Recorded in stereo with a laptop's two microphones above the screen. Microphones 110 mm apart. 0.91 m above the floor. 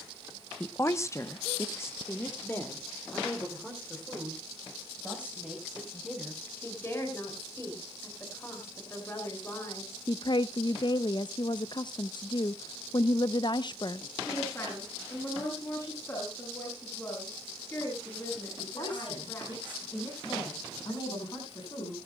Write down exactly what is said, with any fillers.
The oyster sits in its bed, unable to hunt for food, thus makes its dinner. He dared not speak at the cost of her brother's lives. He prayed for you daily, as he was accustomed to do when he lived at Eichberg. He was silent, and when once more she spoke, her voice was low, curiously rhythmic, and her eyes rapt. In its bed, unable to hunt for food,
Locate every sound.
0.6 s a woman speaking: 20° left (ahead or behind), 0.7 m; by 6.4 s 15° left (ahead or behind), 6.5 m
6.6 s a woman speaking: 25° left (ahead or behind), 4.5 m
10.1 s a woman speaking: 45° left (ahead or behind), 0.5 m
14.2 s a woman speaking: 25° left (ahead or behind), 9.5 m
18.6 s a woman speaking: 50° left (ahead or behind), 8 m